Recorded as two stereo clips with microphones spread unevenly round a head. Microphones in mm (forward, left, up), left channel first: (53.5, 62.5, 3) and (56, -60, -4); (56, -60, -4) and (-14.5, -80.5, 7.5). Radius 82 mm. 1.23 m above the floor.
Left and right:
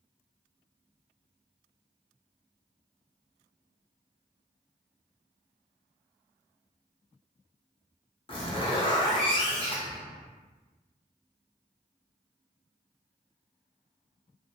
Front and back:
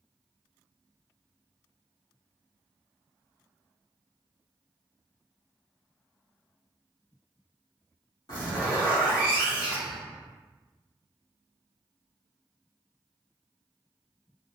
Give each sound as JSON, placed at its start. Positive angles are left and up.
{"t": 8.3, "sound": "a zipper", "azimuth_deg": 50, "distance_m": 0.9}